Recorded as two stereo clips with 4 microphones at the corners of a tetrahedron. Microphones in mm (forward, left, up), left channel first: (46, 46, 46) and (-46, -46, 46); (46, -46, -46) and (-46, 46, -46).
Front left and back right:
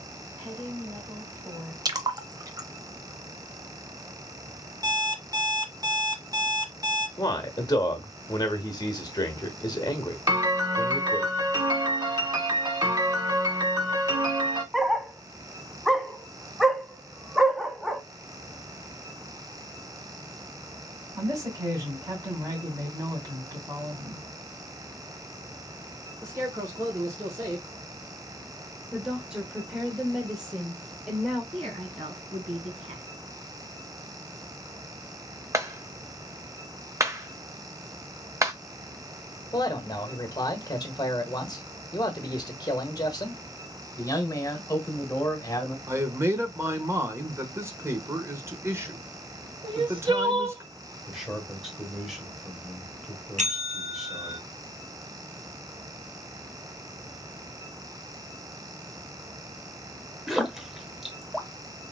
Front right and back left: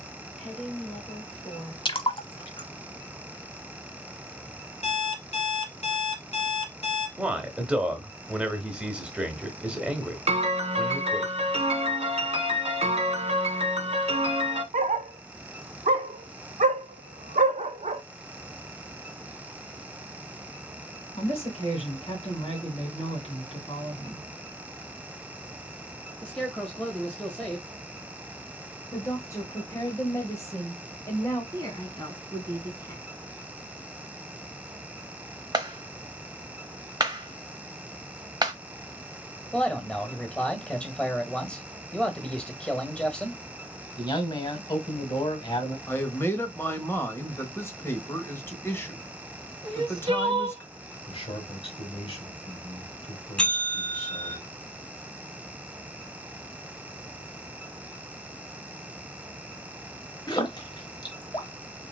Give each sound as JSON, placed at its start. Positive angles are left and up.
{"t": 0.4, "sound": "a woman speaking", "azimuth_deg": -65, "distance_m": 2.5}
{"t": 1.9, "sound": "a splash", "azimuth_deg": -80, "distance_m": 0.7}
{"t": 4.8, "sound": "an alarm clock", "azimuth_deg": -75, "distance_m": 1.2}
{"t": 7.2, "sound": "a man speaking", "azimuth_deg": 65, "distance_m": 1.1}
{"t": 10.3, "sound": "a piano", "azimuth_deg": 170, "distance_m": 1.3}
{"t": 14.7, "sound": "a dog barking", "azimuth_deg": 135, "distance_m": 0.6}
{"t": 21.1, "sound": "a woman speaking", "azimuth_deg": -75, "distance_m": 2.5}
{"t": 26.2, "sound": "a man speaking", "azimuth_deg": -115, "distance_m": 1.3}
{"t": 28.9, "sound": "a woman speaking", "azimuth_deg": -55, "distance_m": 1.2}
{"t": 31.5, "sound": "a woman speaking", "azimuth_deg": -105, "distance_m": 3.0}
{"t": 35.5, "sound": "a clap", "azimuth_deg": 170, "distance_m": 0.8}
{"t": 39.5, "sound": "a man speaking", "azimuth_deg": 30, "distance_m": 1.0}
{"t": 44.0, "sound": "a man speaking", "azimuth_deg": -10, "distance_m": 1.3}
{"t": 45.9, "sound": "a man speaking", "azimuth_deg": -90, "distance_m": 1.0}
{"t": 49.6, "sound": "crying", "azimuth_deg": 180, "distance_m": 0.8}
{"t": 51.1, "sound": "a man speaking", "azimuth_deg": -45, "distance_m": 1.6}
{"t": 53.4, "sound": "a bell", "azimuth_deg": -125, "distance_m": 1.5}
{"t": 60.3, "sound": "a splash", "azimuth_deg": -50, "distance_m": 1.0}